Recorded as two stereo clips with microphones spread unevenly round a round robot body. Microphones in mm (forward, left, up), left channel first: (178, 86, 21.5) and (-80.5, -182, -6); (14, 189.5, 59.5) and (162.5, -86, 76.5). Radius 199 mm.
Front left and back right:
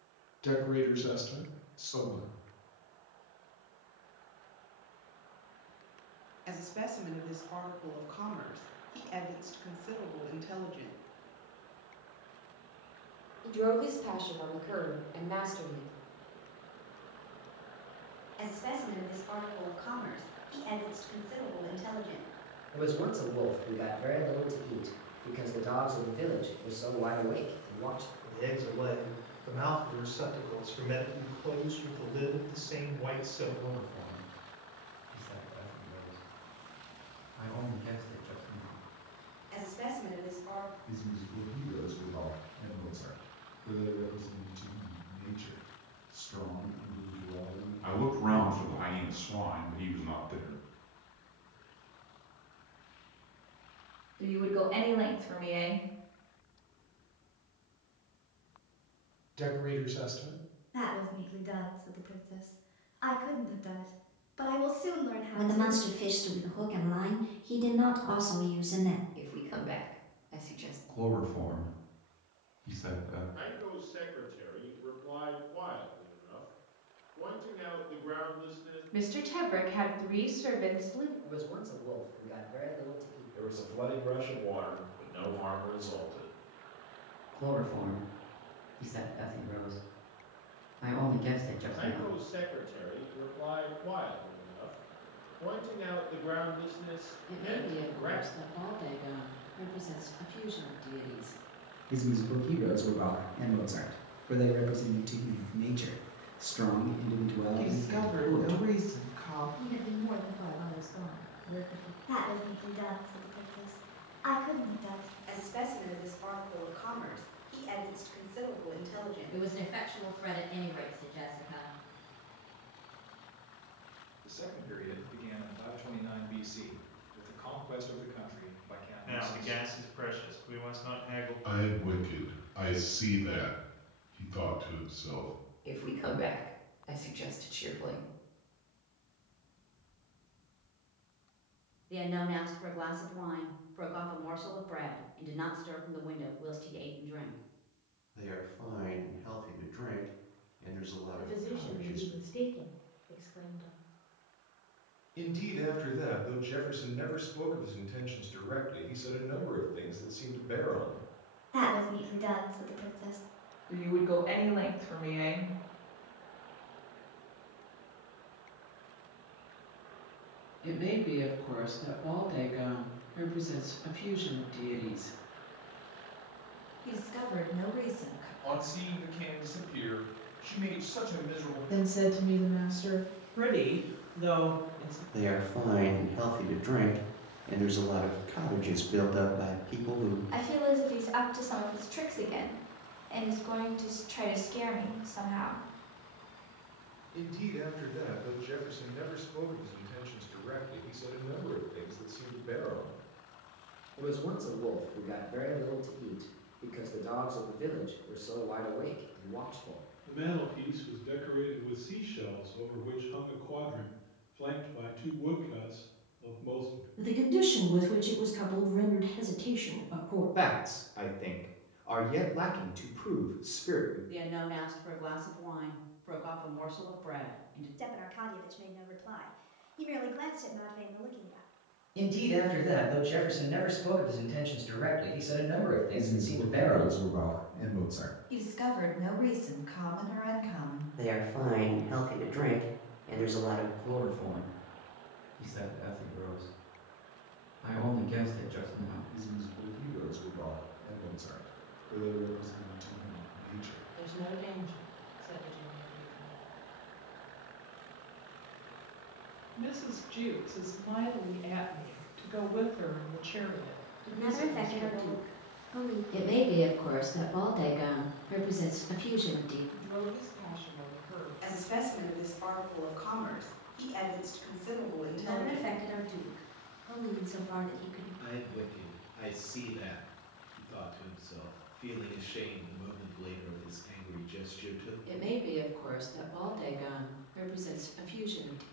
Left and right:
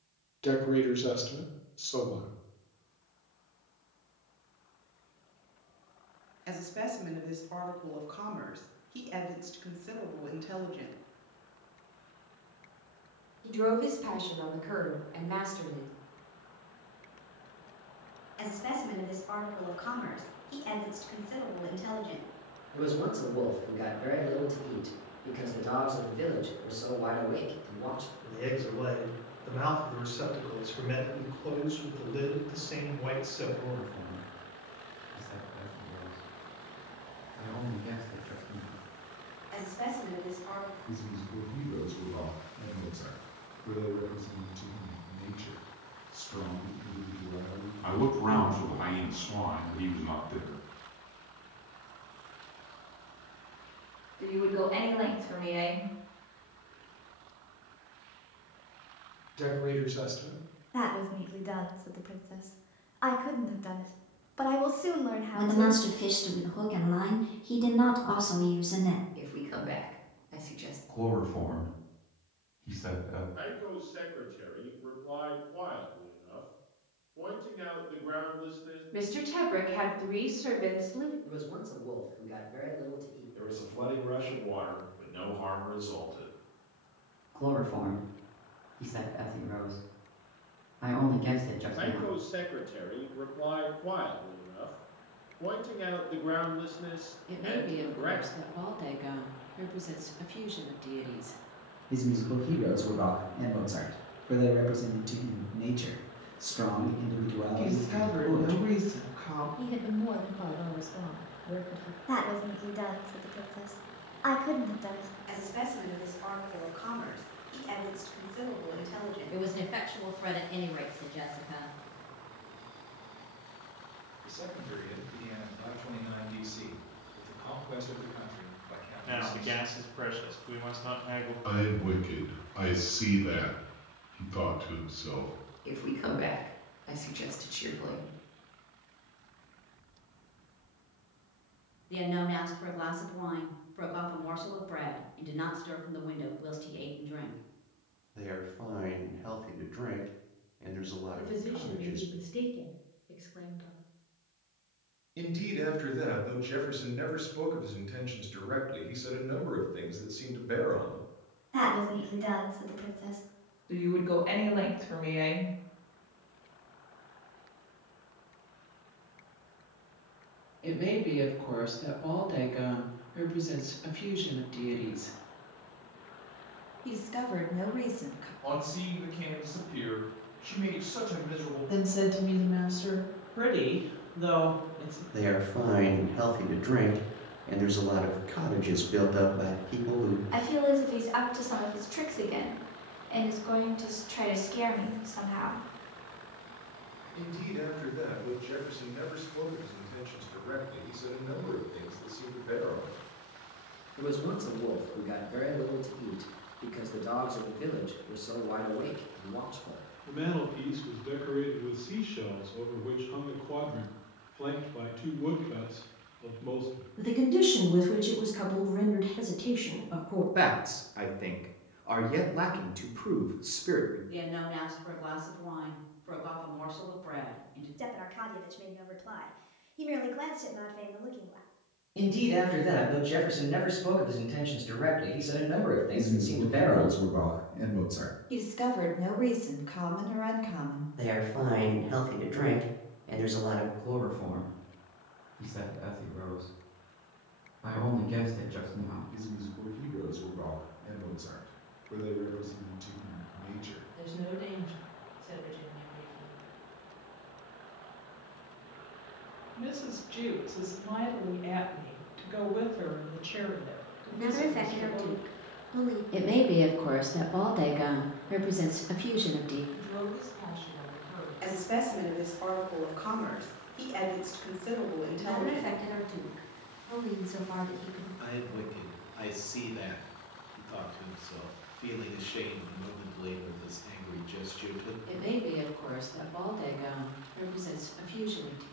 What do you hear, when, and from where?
0.4 s a man speaking: 55° left, 0.9 m
6.5 s a woman speaking: 95° right, 0.7 m
13.4 s a woman speaking: 65° right, 1.1 m
18.4 s a woman speaking: 155° left, 1.0 m
22.7 s a man speaking: 95° right, 1.9 m
28.2 s a man speaking: 155° right, 1.2 m
33.5 s a man speaking: 125° right, 2.0 m
39.5 s a woman speaking: 80° right, 1.4 m
40.9 s a man speaking: 170° left, 1.3 m
47.8 s a man speaking: 170° left, 1.3 m
54.2 s a woman speaking: 95° right, 1.8 m
59.4 s a man speaking: 80° right, 1.9 m
60.7 s a woman speaking: 55° left, 0.7 m
65.3 s a woman speaking: 170° left, 0.8 m
69.2 s a woman speaking: 95° right, 1.3 m
70.9 s a man speaking: 165° right, 1.2 m
73.3 s a man speaking: 100° right, 1.1 m
78.9 s a woman speaking: 120° right, 1.6 m
81.2 s a man speaking: 125° right, 1.7 m
83.3 s a man speaking: 90° right, 1.5 m
87.3 s a man speaking: 145° right, 1.4 m
91.8 s a man speaking: 60° left, 0.8 m
97.3 s a woman speaking: 20° right, 0.9 m
101.9 s a man speaking: 135° right, 0.8 m
107.6 s a woman speaking: 140° right, 1.9 m
109.6 s a woman speaking: 80° left, 0.7 m
112.1 s a woman speaking: 50° left, 0.8 m
115.3 s a woman speaking: 85° right, 1.5 m
119.3 s a woman speaking: 90° left, 0.8 m
124.2 s a man speaking: 100° right, 1.2 m
129.1 s a man speaking: 15° left, 1.1 m
131.4 s a man speaking: 165° left, 1.4 m
135.7 s a woman speaking: 115° left, 1.2 m
141.9 s a woman speaking: 145° left, 0.9 m
148.2 s a man speaking: 25° left, 1.3 m
151.2 s a woman speaking: 110° left, 1.2 m
155.2 s a man speaking: 20° right, 1.1 m
161.5 s a woman speaking: 90° right, 2.0 m
163.7 s a woman speaking: 130° left, 1.2 m
170.6 s a woman speaking: 55° left, 1.4 m
176.8 s a woman speaking: 70° left, 0.9 m
178.4 s a man speaking: 140° right, 1.7 m
181.7 s a woman speaking: 80° left, 1.4 m
183.4 s a woman speaking: 115° right, 1.0 m
185.1 s a man speaking: 85° right, 0.8 m
190.3 s a woman speaking: 65° right, 1.5 m
197.1 s a man speaking: 100° right, 1.8 m
204.0 s a man speaking: 155° left, 0.8 m
210.1 s a man speaking: 45° left, 1.3 m
217.0 s a woman speaking: 165° right, 0.7 m
220.3 s a man speaking: 20° right, 0.8 m
224.1 s a woman speaking: 105° right, 1.8 m
227.8 s a woman speaking: 105° right, 0.8 m
231.9 s a man speaking: 165° right, 1.6 m
235.9 s a man speaking: 105° left, 1.1 m
238.3 s a woman speaking: 55° left, 1.0 m
241.0 s a man speaking: 60° right, 1.2 m
243.8 s a man speaking: 150° right, 1.4 m
249.1 s a man speaking: 140° right, 1.3 m
253.9 s a woman speaking: 125° right, 2.0 m
259.6 s a woman speaking: 105° right, 1.2 m
264.1 s a woman speaking: 70° right, 0.7 m
266.1 s a woman speaking: 25° left, 0.7 m
269.7 s a woman speaking: 70° right, 1.3 m
271.4 s a woman speaking: 25° left, 1.2 m
275.2 s a woman speaking: 80° right, 1.6 m
278.2 s a man speaking: 115° left, 0.9 m
285.1 s a woman speaking: 100° right, 1.3 m